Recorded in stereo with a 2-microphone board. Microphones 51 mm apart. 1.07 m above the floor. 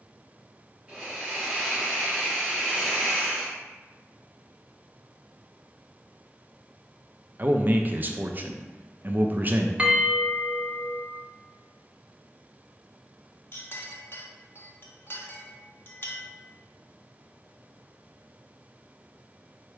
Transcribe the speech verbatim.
I will make his fortune, and will present...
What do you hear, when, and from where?
0.9 s a hiss: 15° right (ahead or behind), 1.5 m
7.4 s a man speaking: 40° right (ahead or behind), 0.5 m
9.8 s a bell: 25° right (ahead or behind), 0.7 m
13.5 s a clink: 45° left (ahead or behind), 0.8 m